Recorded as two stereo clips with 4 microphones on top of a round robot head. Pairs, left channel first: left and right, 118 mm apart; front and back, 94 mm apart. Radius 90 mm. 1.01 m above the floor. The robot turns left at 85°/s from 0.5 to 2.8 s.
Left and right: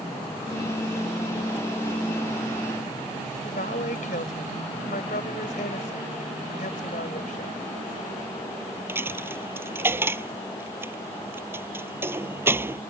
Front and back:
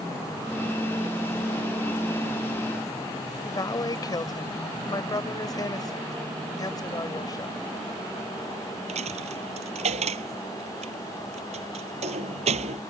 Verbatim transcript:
Valet killed him. My brother is innocent. Answered Alyosha.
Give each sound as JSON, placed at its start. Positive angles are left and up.
{"t": 3.5, "sound": "a woman speaking", "azimuth_deg": 50}
{"t": 8.9, "sound": "a dropped coin", "azimuth_deg": -160}